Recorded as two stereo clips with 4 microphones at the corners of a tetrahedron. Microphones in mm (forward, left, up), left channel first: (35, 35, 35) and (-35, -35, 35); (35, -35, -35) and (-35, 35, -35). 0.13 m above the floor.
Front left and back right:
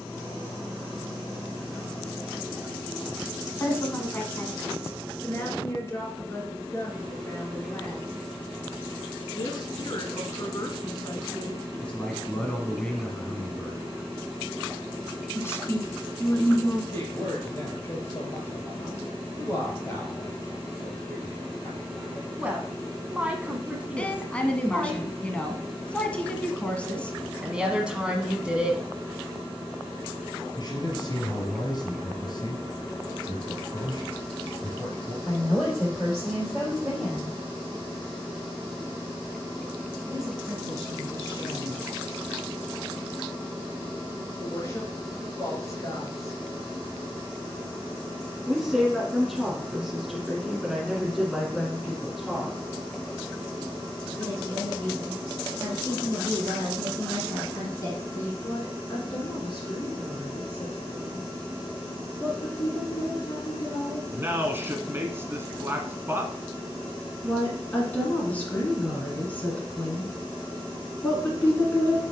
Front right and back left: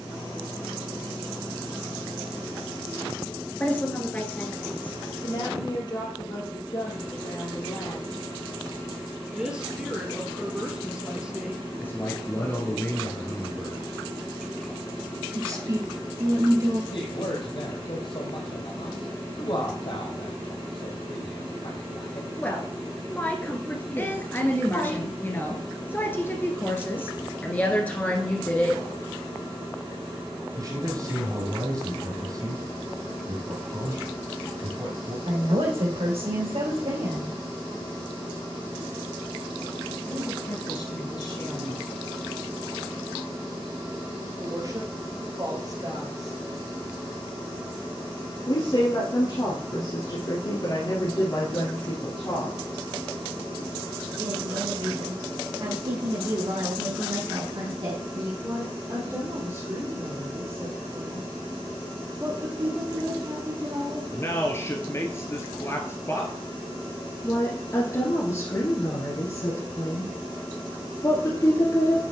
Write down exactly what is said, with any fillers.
Place becomes like that. Now here drops a bunch of dust around the glass. This spirit of perverseness, I see. It's like blood on the wing of a hummingbird. You speak. You speak words never kill so much about us. You are foul. Well, my comfort is I'm a new Martian, you know. So I take a few courses, and the other time you did it. You should just see how wise you are. I know it's in Percy, and so is Dan. Worship false gods. We say let them talk, Sister Bricky, but I never did like letting people talk. There's another reason. I'm thinking of you when I was looking myself on set before. I've been on the screen already. What would people do if I Now, shipmates, this black spot. Why, I've done on the screen already, said the Queen. What would people do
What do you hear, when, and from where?
3.6 s a woman speaking: 10° left, 1.4 m
5.2 s a woman speaking: 15° right, 3 m
9.3 s a woman speaking: 55° left, 1.7 m
11.8 s a man speaking: 15° right, 1.2 m
15.3 s a woman speaking: 95° left, 1.4 m
16.9 s a man speaking: 20° right, 3 m
22.4 s a woman speaking: 85° right, 1.1 m
24.0 s a woman speaking: 15° right, 1.2 m
27.4 s a woman speaking: 80° right, 1.4 m
30.6 s a man speaking: 85° left, 3 m
35.2 s a woman speaking: 140° left, 4 m
40.0 s a woman speaking: 80° right, 4 m
44.4 s a woman speaking: 95° left, 2.5 m
48.5 s a woman speaking: 45° right, 1.7 m
54.2 s a woman speaking: 95° left, 4 m
58.4 s a woman speaking: 75° left, 2.5 m
64.1 s a man speaking: 85° right, 1.4 m
67.2 s a woman speaking: 20° right, 1.7 m